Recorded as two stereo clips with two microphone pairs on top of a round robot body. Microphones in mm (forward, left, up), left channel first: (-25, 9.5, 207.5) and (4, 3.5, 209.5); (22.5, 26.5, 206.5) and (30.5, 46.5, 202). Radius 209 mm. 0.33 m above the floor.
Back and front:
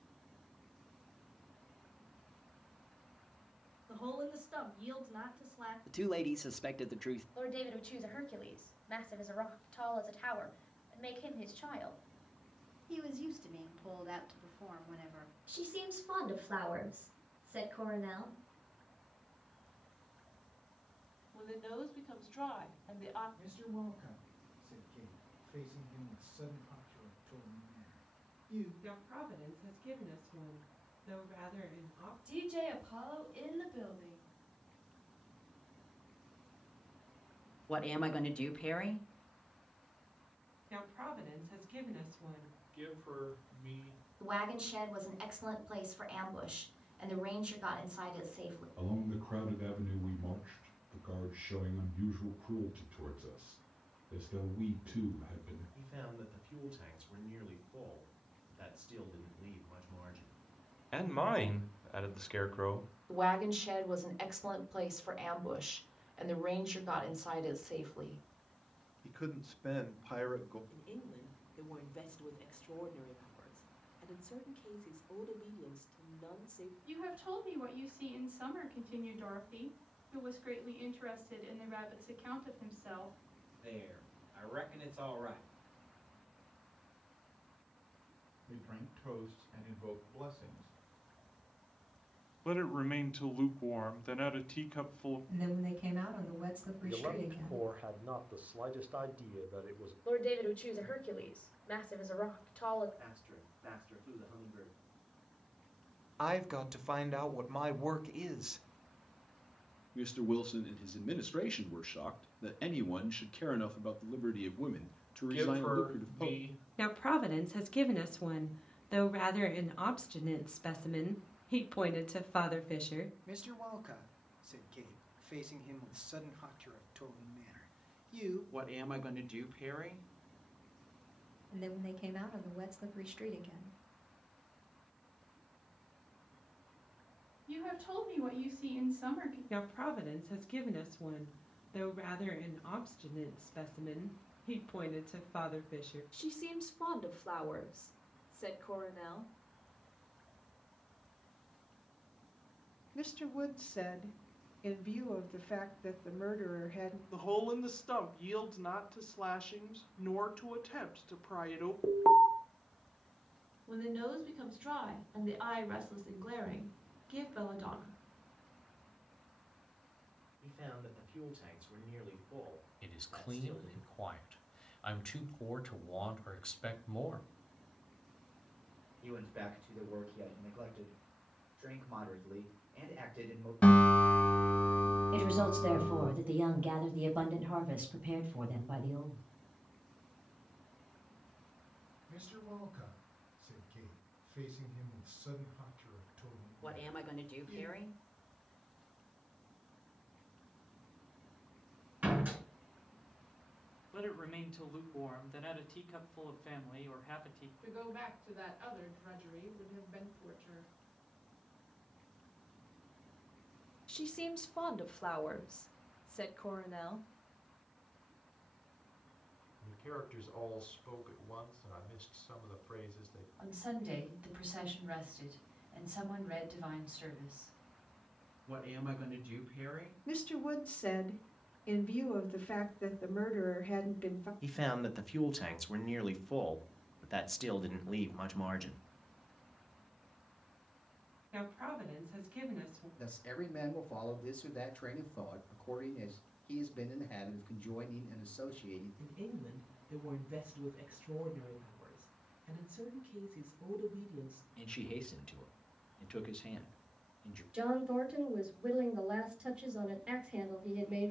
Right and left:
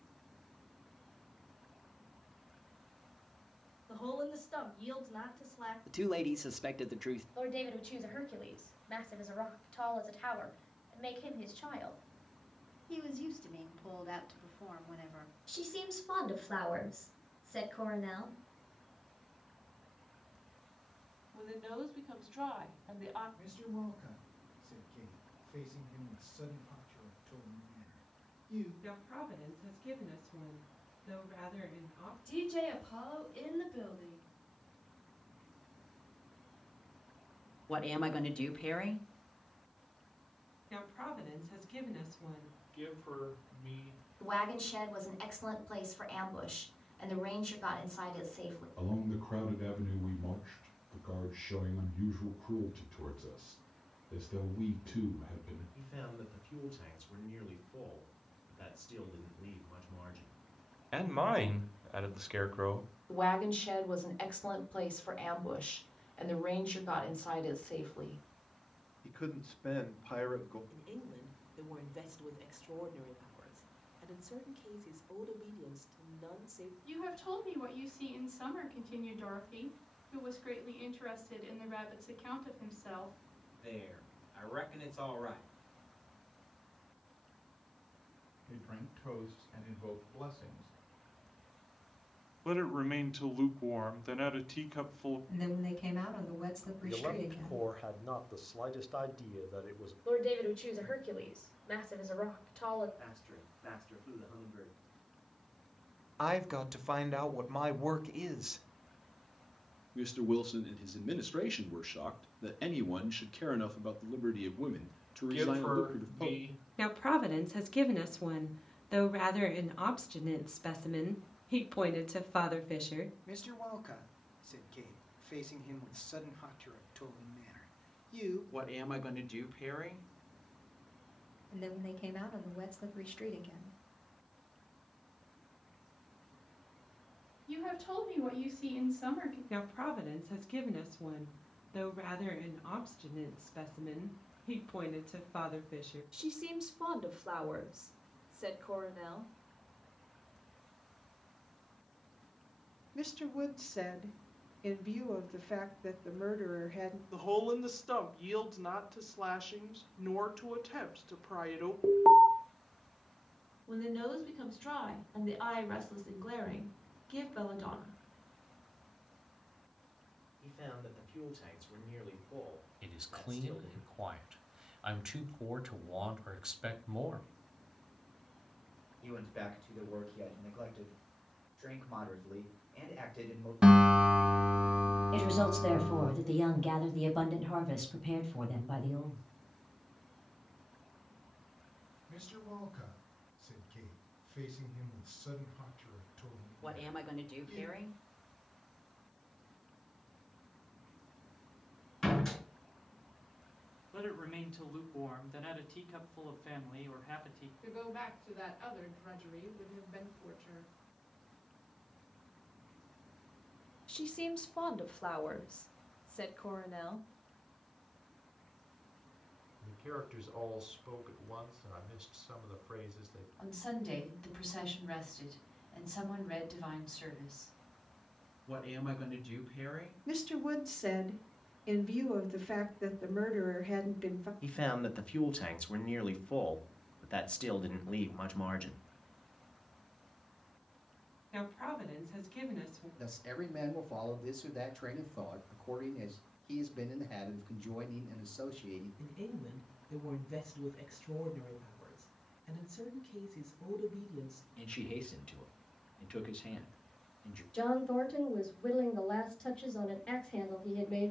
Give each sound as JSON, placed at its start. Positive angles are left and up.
{"t": 3.9, "sound": "a woman speaking", "azimuth_deg": -55, "distance_m": 3.0}
{"t": 5.9, "sound": "a man speaking", "azimuth_deg": 115, "distance_m": 0.8}
{"t": 7.3, "sound": "a woman speaking", "azimuth_deg": -150, "distance_m": 1.8}
{"t": 12.9, "sound": "a woman speaking", "azimuth_deg": -75, "distance_m": 2.0}
{"t": 15.5, "sound": "a woman speaking", "azimuth_deg": -35, "distance_m": 3.5}
{"t": 21.3, "sound": "a woman speaking", "azimuth_deg": 125, "distance_m": 2.0}
{"t": 23.4, "sound": "a man speaking", "azimuth_deg": -60, "distance_m": 3.0}
{"t": 28.8, "sound": "a woman speaking", "azimuth_deg": -35, "distance_m": 3.0}
{"t": 32.2, "sound": "a woman speaking", "azimuth_deg": -60, "distance_m": 3.5}
{"t": 37.7, "sound": "a woman speaking", "azimuth_deg": -160, "distance_m": 1.4}
{"t": 40.7, "sound": "a woman speaking", "azimuth_deg": -40, "distance_m": 3.0}
{"t": 42.7, "sound": "a man speaking", "azimuth_deg": -70, "distance_m": 2.5}
{"t": 44.2, "sound": "a woman speaking", "azimuth_deg": -70, "distance_m": 3.5}
{"t": 48.8, "sound": "a man speaking", "azimuth_deg": -60, "distance_m": 3.5}
{"t": 55.7, "sound": "a man speaking", "azimuth_deg": -70, "distance_m": 2.5}
{"t": 60.9, "sound": "a man speaking", "azimuth_deg": 115, "distance_m": 1.3}
{"t": 63.1, "sound": "a woman speaking", "azimuth_deg": -90, "distance_m": 2.0}
{"t": 69.0, "sound": "a man speaking", "azimuth_deg": -105, "distance_m": 1.2}
{"t": 70.7, "sound": "a woman speaking", "azimuth_deg": 145, "distance_m": 1.9}
{"t": 76.8, "sound": "a woman speaking", "azimuth_deg": -45, "distance_m": 4.5}
{"t": 83.6, "sound": "a man speaking", "azimuth_deg": -40, "distance_m": 3.0}
{"t": 88.5, "sound": "a man speaking", "azimuth_deg": -70, "distance_m": 3.0}
{"t": 92.5, "sound": "a man speaking", "azimuth_deg": 160, "distance_m": 1.1}
{"t": 95.3, "sound": "a woman speaking", "azimuth_deg": -45, "distance_m": 5.0}
{"t": 96.8, "sound": "a man speaking", "azimuth_deg": -20, "distance_m": 1.2}
{"t": 100.0, "sound": "a woman speaking", "azimuth_deg": -170, "distance_m": 1.8}
{"t": 103.0, "sound": "a man speaking", "azimuth_deg": -40, "distance_m": 4.5}
{"t": 106.2, "sound": "a man speaking", "azimuth_deg": 50, "distance_m": 1.0}
{"t": 110.0, "sound": "a man speaking", "azimuth_deg": 155, "distance_m": 1.1}
{"t": 115.3, "sound": "a man speaking", "azimuth_deg": 175, "distance_m": 2.5}
{"t": 116.8, "sound": "a woman speaking", "azimuth_deg": -170, "distance_m": 1.3}
{"t": 123.3, "sound": "a man speaking", "azimuth_deg": -65, "distance_m": 1.4}
{"t": 128.5, "sound": "a woman speaking", "azimuth_deg": -35, "distance_m": 1.2}
{"t": 131.5, "sound": "a woman speaking", "azimuth_deg": -75, "distance_m": 1.5}
{"t": 137.5, "sound": "a woman speaking", "azimuth_deg": -55, "distance_m": 4.5}
{"t": 139.5, "sound": "a woman speaking", "azimuth_deg": -155, "distance_m": 1.3}
{"t": 146.1, "sound": "a woman speaking", "azimuth_deg": 135, "distance_m": 1.4}
{"t": 152.9, "sound": "a woman speaking", "azimuth_deg": 170, "distance_m": 1.6}
{"t": 157.1, "sound": "a woman speaking", "azimuth_deg": 155, "distance_m": 1.6}
{"t": 161.8, "sound": "an alarm", "azimuth_deg": 180, "distance_m": 1.6}
{"t": 163.7, "sound": "a woman speaking", "azimuth_deg": -65, "distance_m": 4.0}
{"t": 170.4, "sound": "a man speaking", "azimuth_deg": -60, "distance_m": 2.5}
{"t": 172.8, "sound": "a man speaking", "azimuth_deg": 120, "distance_m": 1.5}
{"t": 179.0, "sound": "a man speaking", "azimuth_deg": -50, "distance_m": 2.5}
{"t": 183.6, "sound": "a guitar", "azimuth_deg": 130, "distance_m": 1.8}
{"t": 185.1, "sound": "a woman speaking", "azimuth_deg": -35, "distance_m": 3.5}
{"t": 192.1, "sound": "a man speaking", "azimuth_deg": -60, "distance_m": 5.0}
{"t": 196.6, "sound": "a woman speaking", "azimuth_deg": -170, "distance_m": 1.8}
{"t": 202.0, "sound": "a door slam", "azimuth_deg": -40, "distance_m": 4.0}
{"t": 203.9, "sound": "a man speaking", "azimuth_deg": -150, "distance_m": 1.7}
{"t": 207.6, "sound": "a woman speaking", "azimuth_deg": -65, "distance_m": 4.5}
{"t": 213.9, "sound": "a woman speaking", "azimuth_deg": -150, "distance_m": 1.2}
{"t": 219.6, "sound": "a man speaking", "azimuth_deg": 130, "distance_m": 2.5}
{"t": 223.4, "sound": "a woman speaking", "azimuth_deg": -45, "distance_m": 4.5}
{"t": 228.5, "sound": "a woman speaking", "azimuth_deg": -40, "distance_m": 4.0}
{"t": 230.1, "sound": "a woman speaking", "azimuth_deg": 175, "distance_m": 2.0}
{"t": 234.4, "sound": "a man speaking", "azimuth_deg": -120, "distance_m": 1.2}
{"t": 241.3, "sound": "a woman speaking", "azimuth_deg": -45, "distance_m": 4.5}
{"t": 243.0, "sound": "a man speaking", "azimuth_deg": -175, "distance_m": 1.7}
{"t": 249.0, "sound": "a woman speaking", "azimuth_deg": -35, "distance_m": 4.0}
{"t": 254.6, "sound": "a man speaking", "azimuth_deg": -145, "distance_m": 1.3}
{"t": 257.5, "sound": "a woman speaking", "azimuth_deg": -65, "distance_m": 3.0}